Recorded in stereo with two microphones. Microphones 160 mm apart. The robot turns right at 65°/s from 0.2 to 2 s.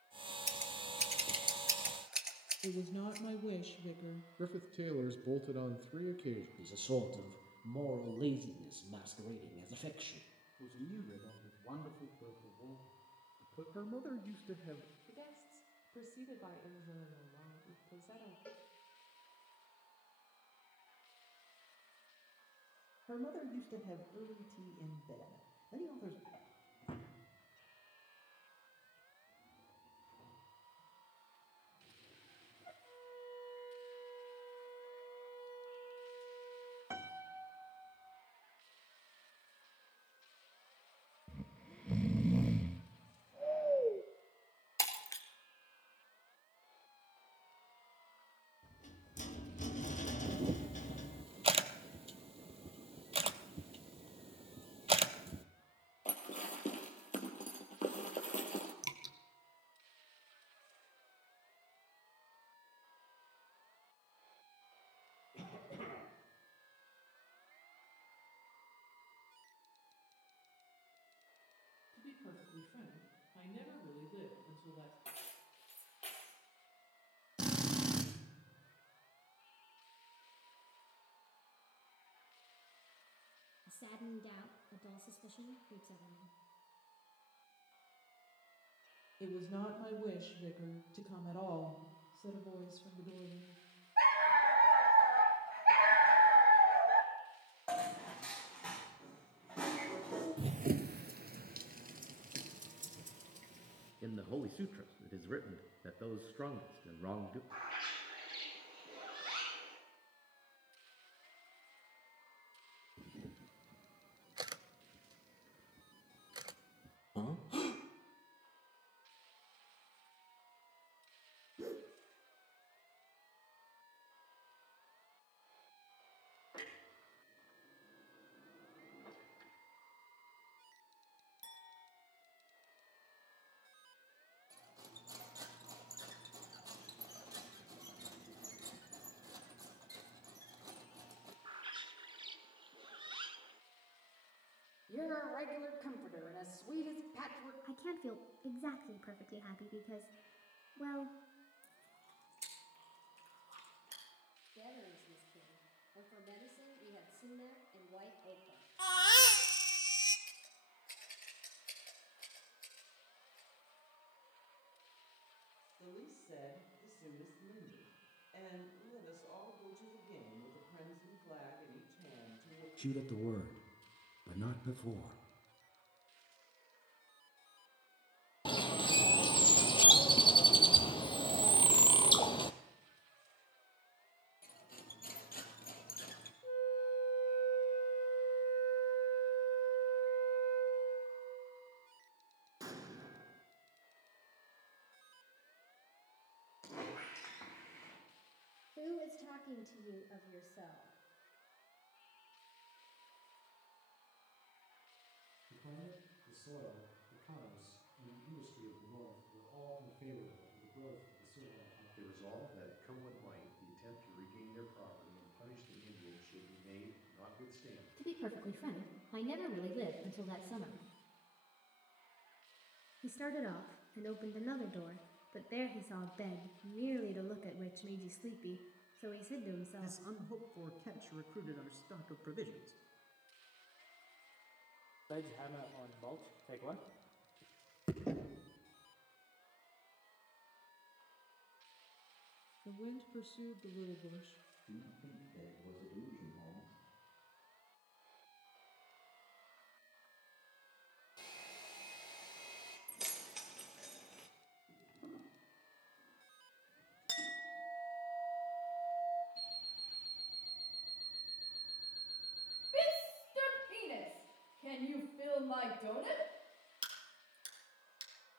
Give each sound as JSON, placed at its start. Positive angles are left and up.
{"t": 0.5, "sound": "scissors", "side_deg": -50, "distance_m": 1.3}
{"t": 2.6, "sound": "a woman speaking", "side_deg": 40, "distance_m": 1.5}
{"t": 4.4, "sound": "a man speaking", "side_deg": -35, "distance_m": 1.3}
{"t": 6.6, "sound": "a man speaking", "side_deg": -30, "distance_m": 2.5}
{"t": 10.6, "sound": "a man speaking", "side_deg": 40, "distance_m": 3.5}
{"t": 13.7, "sound": "a man speaking", "side_deg": 10, "distance_m": 1.5}
{"t": 15.1, "sound": "a woman speaking", "side_deg": 20, "distance_m": 3.5}
{"t": 18.4, "sound": "a cowbell", "side_deg": 10, "distance_m": 1.3}
{"t": 23.1, "sound": "a man speaking", "side_deg": 15, "distance_m": 3.0}
{"t": 26.2, "sound": "a drawer", "side_deg": 35, "distance_m": 2.0}
{"t": 32.8, "sound": "a violin", "side_deg": -30, "distance_m": 7.5}
{"t": 36.9, "sound": "a piano", "side_deg": -20, "distance_m": 0.7}
{"t": 41.3, "sound": "snoring", "side_deg": 5, "distance_m": 0.6}
{"t": 44.8, "sound": "breaking glass", "side_deg": 20, "distance_m": 1.3}
{"t": 48.6, "sound": "a rattle", "side_deg": 55, "distance_m": 1.0}
{"t": 50.2, "sound": "a camera shutter", "side_deg": -40, "distance_m": 0.7}
{"t": 56.0, "sound": "dishes clattering", "side_deg": 50, "distance_m": 2.0}
{"t": 58.8, "sound": "dripping", "side_deg": -25, "distance_m": 0.9}
{"t": 65.3, "sound": "a cough", "side_deg": 40, "distance_m": 7.5}
{"t": 71.9, "sound": "a woman speaking", "side_deg": 45, "distance_m": 4.5}
{"t": 75.0, "sound": "keys jangling", "side_deg": 40, "distance_m": 3.0}
{"t": 77.4, "sound": "a drill", "side_deg": -5, "distance_m": 2.0}
{"t": 83.7, "sound": "a woman speaking", "side_deg": 35, "distance_m": 1.5}
{"t": 89.2, "sound": "a woman speaking", "side_deg": 25, "distance_m": 4.0}
{"t": 94.0, "sound": "a dog barking", "side_deg": -75, "distance_m": 1.9}
{"t": 97.7, "sound": "dishes clattering", "side_deg": 5, "distance_m": 4.5}
{"t": 100.4, "sound": "running footsteps", "side_deg": -30, "distance_m": 0.6}
{"t": 104.0, "sound": "a man speaking", "side_deg": -10, "distance_m": 1.3}
{"t": 107.5, "sound": "a bird", "side_deg": -30, "distance_m": 5.0}
{"t": 113.0, "sound": "a camera shutter", "side_deg": -25, "distance_m": 0.5}
{"t": 117.2, "sound": "breathing", "side_deg": 35, "distance_m": 1.5}
{"t": 121.6, "sound": "a whoosh", "side_deg": -20, "distance_m": 0.6}
{"t": 126.5, "sound": "a clunk", "side_deg": 30, "distance_m": 2.5}
{"t": 131.4, "sound": "a clink", "side_deg": 45, "distance_m": 2.5}
{"t": 134.5, "sound": "cutlery clinking", "side_deg": -20, "distance_m": 2.0}
{"t": 141.4, "sound": "a bird", "side_deg": -30, "distance_m": 0.9}
{"t": 144.9, "sound": "a woman speaking", "side_deg": 20, "distance_m": 4.5}
{"t": 147.6, "sound": "a woman speaking", "side_deg": 15, "distance_m": 1.3}
{"t": 151.6, "sound": "chewing", "side_deg": -45, "distance_m": 3.5}
{"t": 154.6, "sound": "a woman speaking", "side_deg": -35, "distance_m": 5.0}
{"t": 158.8, "sound": "a baby crying", "side_deg": 25, "distance_m": 1.0}
{"t": 160.3, "sound": "scissors", "side_deg": 60, "distance_m": 3.0}
{"t": 165.8, "sound": "a woman speaking", "side_deg": 45, "distance_m": 7.5}
{"t": 172.8, "sound": "a man speaking", "side_deg": 30, "distance_m": 1.4}
{"t": 178.4, "sound": "a bird", "side_deg": 30, "distance_m": 0.7}
{"t": 184.4, "sound": "cutlery clinking", "side_deg": 65, "distance_m": 1.8}
{"t": 186.4, "sound": "a flute", "side_deg": 55, "distance_m": 4.5}
{"t": 192.6, "sound": "an explosion", "side_deg": -20, "distance_m": 1.3}
{"t": 196.6, "sound": "a squeak", "side_deg": 20, "distance_m": 6.5}
{"t": 198.8, "sound": "a woman speaking", "side_deg": 20, "distance_m": 3.0}
{"t": 205.5, "sound": "a man speaking", "side_deg": -50, "distance_m": 9.0}
{"t": 212.0, "sound": "a man speaking", "side_deg": 5, "distance_m": 8.0}
{"t": 218.0, "sound": "a woman speaking", "side_deg": 25, "distance_m": 3.5}
{"t": 223.0, "sound": "a woman speaking", "side_deg": 15, "distance_m": 1.6}
{"t": 229.8, "sound": "a man speaking", "side_deg": -15, "distance_m": 1.7}
{"t": 235.1, "sound": "hammering", "side_deg": 30, "distance_m": 2.5}
{"t": 238.1, "sound": "knocking", "side_deg": 5, "distance_m": 2.5}
{"t": 242.7, "sound": "a woman speaking", "side_deg": 35, "distance_m": 1.3}
{"t": 244.7, "sound": "a man speaking", "side_deg": 65, "distance_m": 8.5}
{"t": 251.2, "sound": "a hair dryer", "side_deg": 25, "distance_m": 2.5}
{"t": 252.9, "sound": "keys jangling", "side_deg": 0, "distance_m": 2.0}
{"t": 254.7, "sound": "footsteps", "side_deg": 55, "distance_m": 6.0}
{"t": 257.1, "sound": "a clink", "side_deg": 10, "distance_m": 2.5}
{"t": 259.4, "sound": "an alarm clock", "side_deg": -10, "distance_m": 7.0}
{"t": 262.7, "sound": "a shout", "side_deg": 40, "distance_m": 7.5}
{"t": 266.8, "sound": "a crack", "side_deg": -30, "distance_m": 3.0}